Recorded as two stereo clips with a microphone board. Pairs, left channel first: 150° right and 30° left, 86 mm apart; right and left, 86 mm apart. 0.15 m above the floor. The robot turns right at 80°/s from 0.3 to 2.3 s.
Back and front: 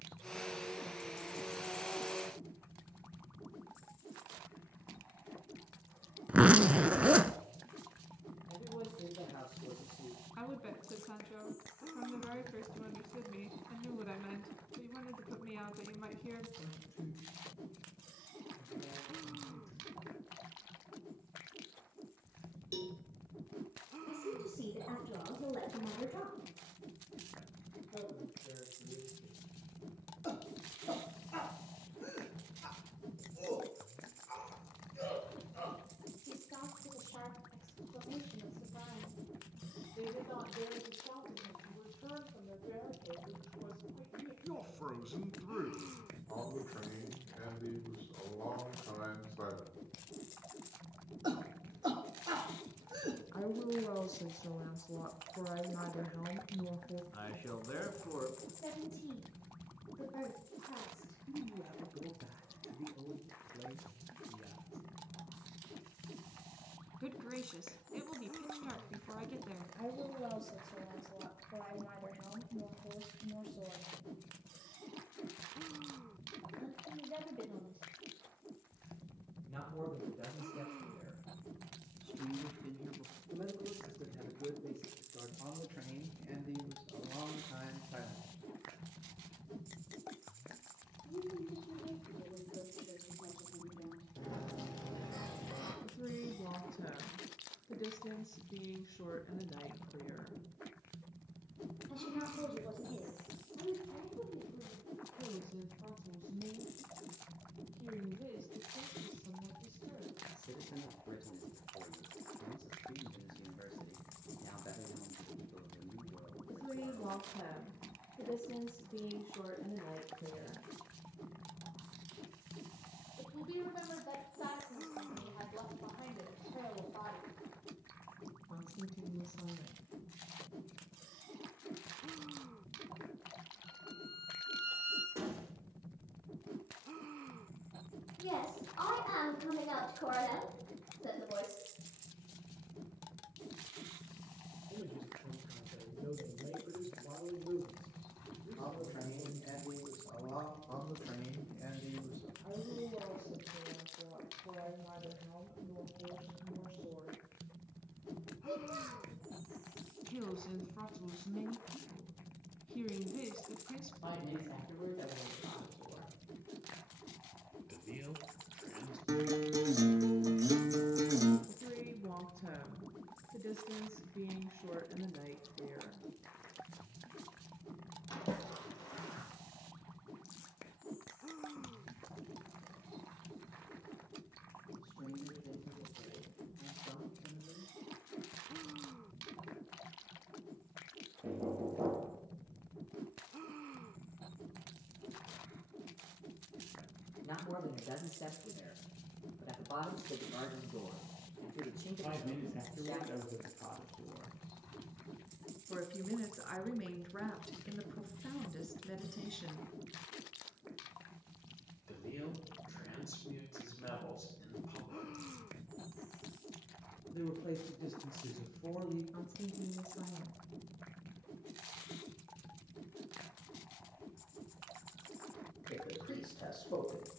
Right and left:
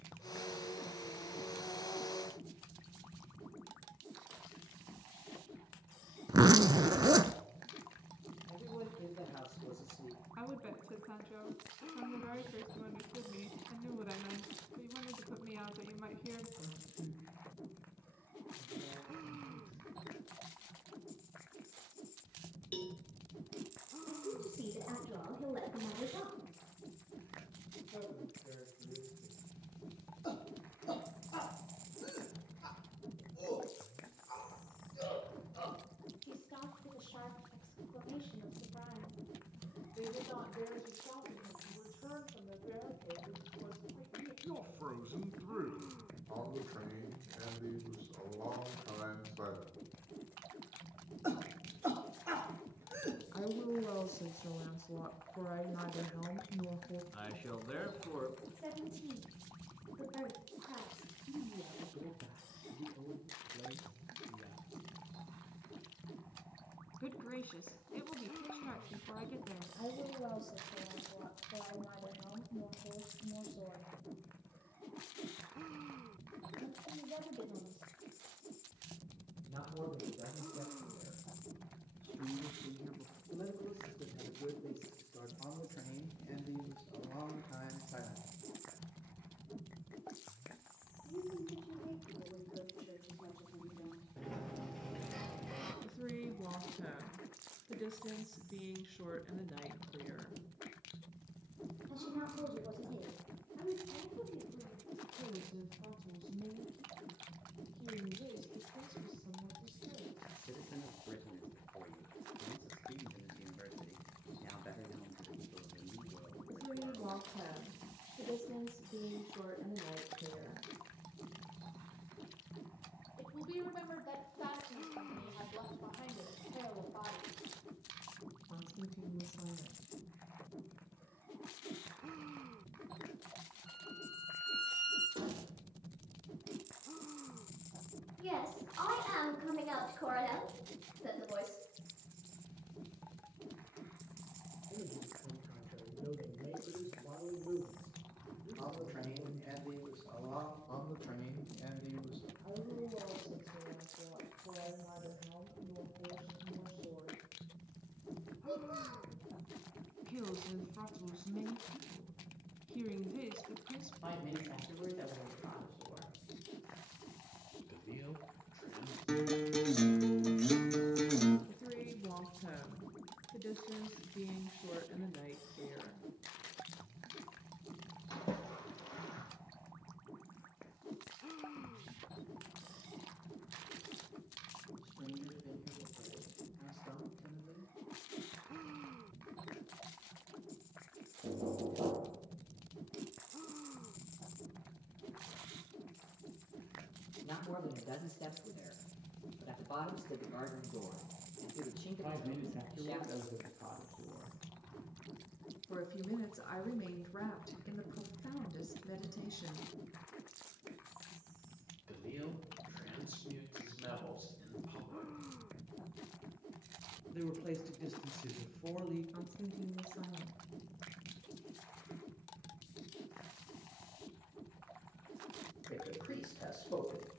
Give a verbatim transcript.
Everyone in the house was asleep. I would bet, said Sancho, that from the very first you understood me, and knew what I meant, but you wanted to put me out that you might hear see that after all he'll let the mother talk. Totally characteristic. He stopped with a sharp exclamation of surprise. They did not dare to stop him to return from their barricade, which was quite... You're frozen through. On the train, Andy was a long time silent. I will well, said Sir Lancelot, for I have neither helm nor hope. I shall therefore... Seventeen. The birth of Christ. Do you ever go back to the old place? He asked. Good gracious, it will be pitch dark before I get there. I will well, said Sir Lancelot, for I have neither helm nor horse nor sword. How many Zebedee? Not more than a dozen steps from there. Strangers been here before. The medical assistant had a good basis to start on the train. Andy was a long time silent. Reason did you hate to always go to church as much as you don't? Three block ten. The distance being short and the night clear. I should not told you it wasn't his. I was terribly afraid. Clothes and frattles mold. Hearing this, the prince was somewhat disturbed. A citizen of Britain is before you, once a student in this university, now better known to the people of the New World. Three block ten. The distance being short and the night clear. It will be remembered that Fanson's company had left behind it a trail of bodies. Constantine was silent. Yes, I am coming out, Coronel, said the voice. Images of Tom Contrary, though they may produce bodily movements. On the train, Andy was along. On the train, Andy was. I will well, said Sir Lancelot, for I have neither helm nor horse nor sword. Kills and throttles many people. Hearing this, the prince. Five minutes afterwards, I was on the bottom floor. Deville trans. Three block ten. The distance being short and the night clear. Strangers been here before? Asked Dom timidly. Not more than a dozen steps were there, but at the bottom stood the garden door, and through the chink of Five minutes afterwards, I was at the cottage door. For a few minutes, I remained wrapped in the profoundest meditation. Deville transmutes his metals in public. They were placed at distances of four leagues. Constantine was silent. If the priest has spoken,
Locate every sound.
6.3 s a zipper: 100° left, 0.5 m
8.5 s a man speaking: 140° right, 3.5 m
10.4 s a woman speaking: 130° left, 1.3 m
16.6 s a man speaking: 160° left, 6 m
22.7 s a cowbell: 15° right, 1.6 m
24.1 s a woman speaking: 165° left, 8.5 m
27.9 s a man speaking: 130° right, 8.5 m
30.2 s a shout: 95° right, 3 m
36.2 s a woman speaking: 105° right, 3.5 m
40.0 s a woman speaking: 135° right, 6.5 m
44.4 s a man speaking: 125° left, 1.2 m
46.3 s a man speaking: 150° left, 6.5 m
51.2 s a shout: 35° left, 2.5 m
53.3 s a woman speaking: 130° right, 1.4 m
57.1 s a man speaking: 155° right, 1.4 m
58.5 s a woman speaking: 170° left, 7 m
61.3 s a man speaking: 80° left, 2.0 m
67.0 s a woman speaking: 40° right, 1.1 m
69.8 s a woman speaking: 65° right, 2.5 m
76.6 s a woman speaking: 100° left, 3 m
79.5 s a man speaking: 125° left, 4 m
82.0 s a man speaking: 105° left, 1.3 m
83.3 s a man speaking: 30° right, 4 m
85.4 s a man speaking: 40° right, 3.5 m
91.0 s a woman speaking: 145° right, 9.5 m
94.2 s a sliding door: 175° right, 2.5 m
95.8 s a woman speaking: straight behind, 1.9 m
101.9 s a woman speaking: 125° left, 5.5 m
103.6 s a woman speaking: 155° right, 8.5 m
104.9 s a woman speaking: 90° left, 4.5 m
110.3 s a man speaking: 155° right, 2.5 m
116.5 s a woman speaking: 150° left, 6.5 m
123.2 s a woman speaking: 120° right, 5 m
128.5 s a woman speaking: 130° right, 2 m
133.7 s a violin: 170° right, 4 m
135.2 s a door slam: 85° left, 5 m
138.2 s a woman speaking: 175° left, 9 m
144.7 s a man speaking: 35° left, 3 m
148.6 s a man speaking: straight behind, 9 m
150.7 s a man speaking: 90° right, 5 m
152.4 s a woman speaking: 90° left, 3.5 m
158.5 s a child speaking: 65° left, 3.5 m
159.9 s a woman speaking: 150° left, 1.6 m
164.0 s a man speaking: 165° right, 9 m
167.7 s a man speaking: 45° right, 3 m
169.1 s a guitar: 5° right, 1.0 m
171.5 s a woman speaking: 20° right, 2.0 m
178.1 s a splash: 120° right, 3 m
184.8 s a man speaking: straight behind, 6.5 m
191.2 s knocking: 95° left, 2.5 m
197.2 s a man speaking: 105° right, 5 m
202.0 s a man speaking: 140° left, 2.5 m
205.7 s a woman speaking: 65° right, 2 m
211.9 s a man speaking: 160° left, 6.5 m
217.1 s a woman speaking: straight behind, 3 m
219.1 s a woman speaking: 160° left, 2.5 m
225.7 s a man speaking: 140° right, 6.5 m